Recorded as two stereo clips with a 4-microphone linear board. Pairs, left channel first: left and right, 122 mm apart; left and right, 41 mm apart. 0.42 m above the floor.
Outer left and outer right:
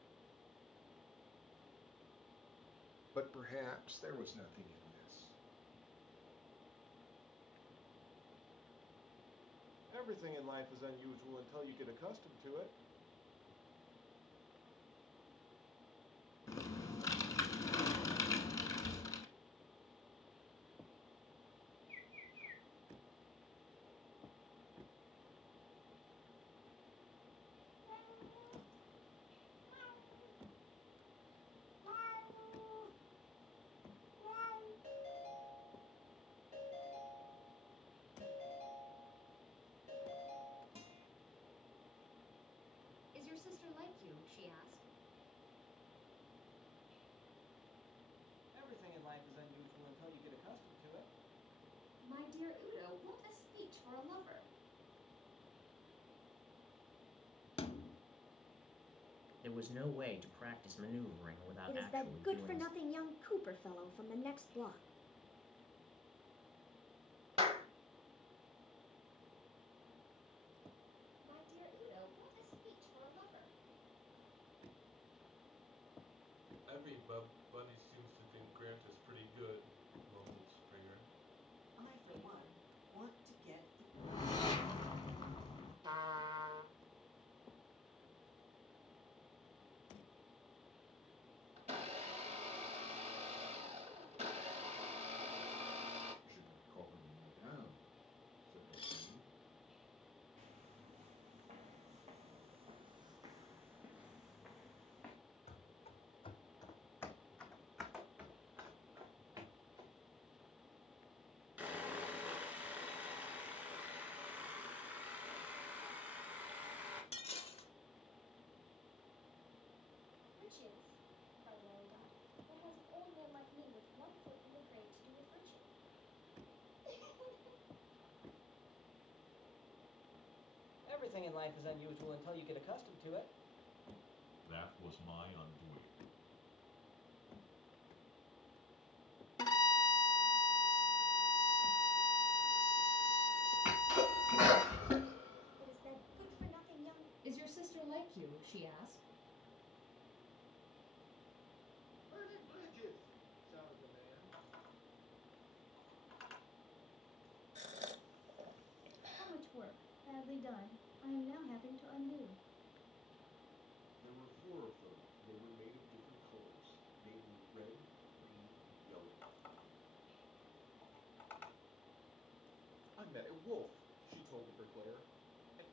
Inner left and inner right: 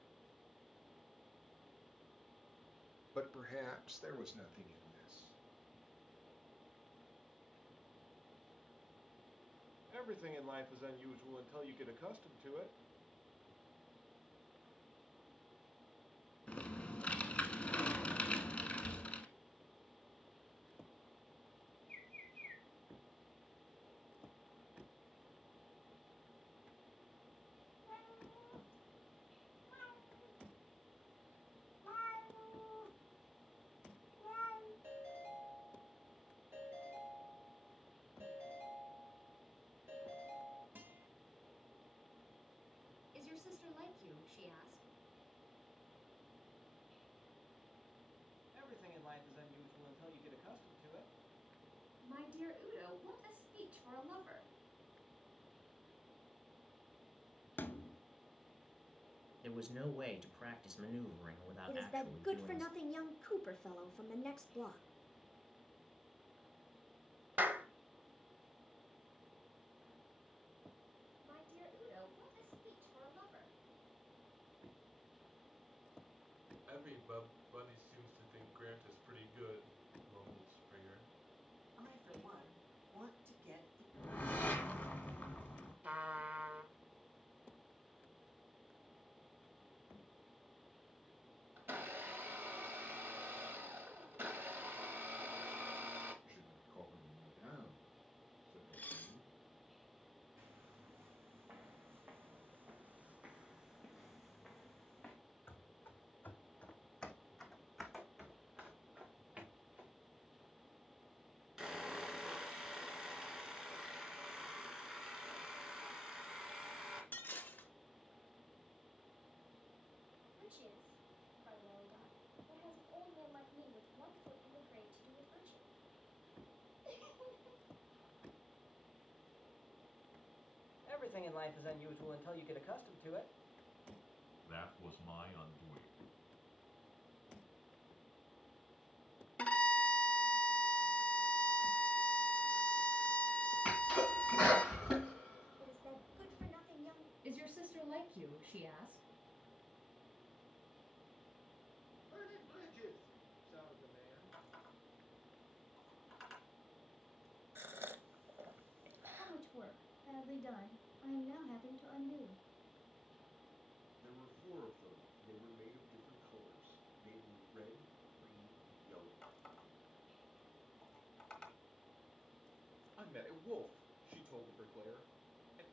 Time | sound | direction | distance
3.1 | a man speaking | 15° left (ahead or behind) | 0.8 m
9.9 | a man speaking | 35° right (ahead or behind) | 1.0 m
16.5 | typing on a keyboard | 30° left (ahead or behind) | 1.0 m
21.9 | a bird | 15° left (ahead or behind) | 5 m
27.9 | a cat meowing | 45° left (ahead or behind) | 4 m
34.8 | a ringtone | 85° right | 4 m
40.8 | a guitar | 50° right (ahead or behind) | 0.9 m
43.1 | a woman speaking | 15° right (ahead or behind) | 1.8 m
48.5 | a man speaking | 25° right (ahead or behind) | 2.5 m
52.0 | a woman speaking | 40° right (ahead or behind) | 3.5 m
57.6 | a thud | 50° left (ahead or behind) | 0.6 m
59.4 | a man speaking | 15° right (ahead or behind) | 1.7 m
61.7 | a woman speaking | 10° left (ahead or behind) | 0.8 m
67.4 | a clap | 55° right (ahead or behind) | 1.2 m
71.2 | a woman speaking | 55° right (ahead or behind) | 3.5 m
76.7 | a man speaking | 55° right (ahead or behind) | 3.5 m
81.8 | a woman speaking | 65° right (ahead or behind) | 3 m
83.9 | a whoosh | 35° left (ahead or behind) | 2.5 m
85.8 | a trumpet | 35° right (ahead or behind) | 0.8 m
91.6 | a blender | 65° right (ahead or behind) | 1.4 m
96.2 | a man speaking | 25° right (ahead or behind) | 1.7 m
98.7 | dishes clattering | 45° left (ahead or behind) | 0.6 m
100.4 | footsteps | 80° right | 2.5 m
105.5 | running footsteps | 65° left (ahead or behind) | 1.3 m
111.6 | sawing | 15° right (ahead or behind) | 1.8 m
117.1 | dishes clattering | 50° left (ahead or behind) | 0.7 m
120.4 | a woman speaking | 45° right (ahead or behind) | 2.5 m
126.8 | a giggle | 25° right (ahead or behind) | 2.5 m
130.9 | a man speaking | 45° left (ahead or behind) | 1.4 m
134.5 | a man speaking | 55° left (ahead or behind) | 1.3 m
139.4 | a violin | 30° left (ahead or behind) | 0.7 m
143.7 | a sneeze | 10° right (ahead or behind) | 3.5 m
145.6 | a woman speaking | 60° right (ahead or behind) | 1.7 m
147.2 | a woman speaking | 35° right (ahead or behind) | 3 m
152.1 | a man speaking | 25° left (ahead or behind) | 4 m
154.3 | a running tap | 5° left (ahead or behind) | 3 m
157.6 | a gasp | 70° right (ahead or behind) | 0.7 m
159.2 | a woman speaking | 5° left (ahead or behind) | 1.6 m
164.0 | a man speaking | 65° right (ahead or behind) | 2 m
169.2 | a running tap | 15° left (ahead or behind) | 1.4 m
173.0 | a man speaking | 35° right (ahead or behind) | 1.1 m